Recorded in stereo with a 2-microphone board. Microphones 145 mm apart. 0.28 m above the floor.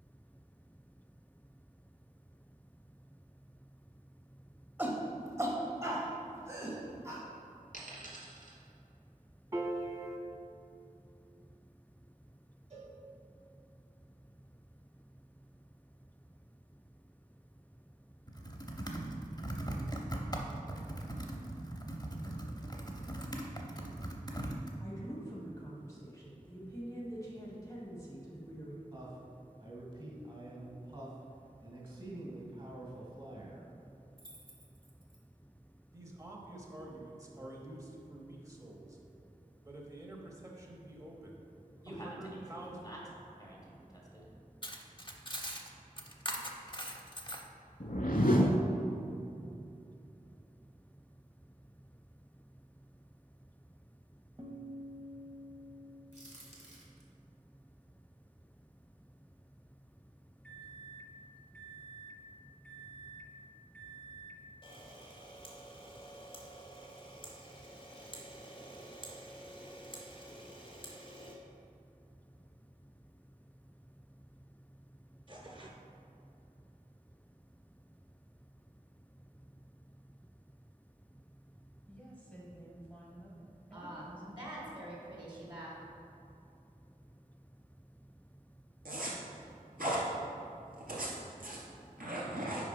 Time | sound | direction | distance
4.8 | a shout | 10° right (ahead or behind) | 0.9 m
7.7 | a dropped coin | 70° right (ahead or behind) | 1.6 m
9.5 | a piano | 25° right (ahead or behind) | 0.5 m
12.7 | a cowbell | 45° right (ahead or behind) | 1.3 m
18.3 | typing on a keyboard | 30° left (ahead or behind) | 0.7 m
24.8 | a woman speaking | 20° left (ahead or behind) | 1.7 m
28.9 | a man speaking | 35° right (ahead or behind) | 2 m
34.2 | keys jangling | 35° right (ahead or behind) | 1.1 m
35.9 | a man speaking | 20° right (ahead or behind) | 0.9 m
41.8 | a man speaking | 25° left (ahead or behind) | 1.4 m
44.6 | cutlery clinking | 35° left (ahead or behind) | 0.5 m
47.8 | a whoosh | 75° left (ahead or behind) | 0.6 m
54.4 | a guitar | 30° right (ahead or behind) | 0.9 m
56.1 | a crack | 55° right (ahead or behind) | 1.6 m
60.4 | a microwave | 5° left (ahead or behind) | 0.8 m
64.6 | a camera shutter | 40° left (ahead or behind) | 1.1 m
75.3 | tearing paper | 35° right (ahead or behind) | 0.8 m
81.9 | a woman speaking | 5° left (ahead or behind) | 1.5 m
83.7 | a woman speaking | 30° right (ahead or behind) | 1.8 m
88.8 | a zipper | 85° right | 1.5 m